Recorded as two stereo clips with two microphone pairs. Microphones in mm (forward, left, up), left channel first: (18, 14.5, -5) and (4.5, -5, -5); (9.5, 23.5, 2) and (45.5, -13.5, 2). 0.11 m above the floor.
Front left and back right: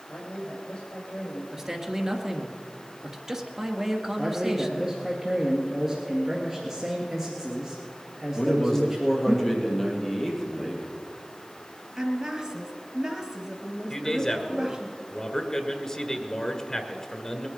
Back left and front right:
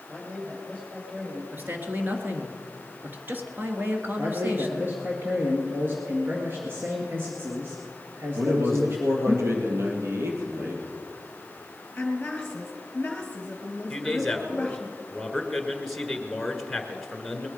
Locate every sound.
0.1 s a man speaking: 30° left, 5 m; by 1.4 s 25° left, 7 m
1.5 s a man speaking: 70° right, 1.6 m
4.2 s a man speaking: 60° right, 1.9 m
8.3 s a man speaking: 25° right, 2.5 m
12.0 s a woman speaking: 160° right, 1.6 m
13.9 s a man speaking: 50° left, 1.5 m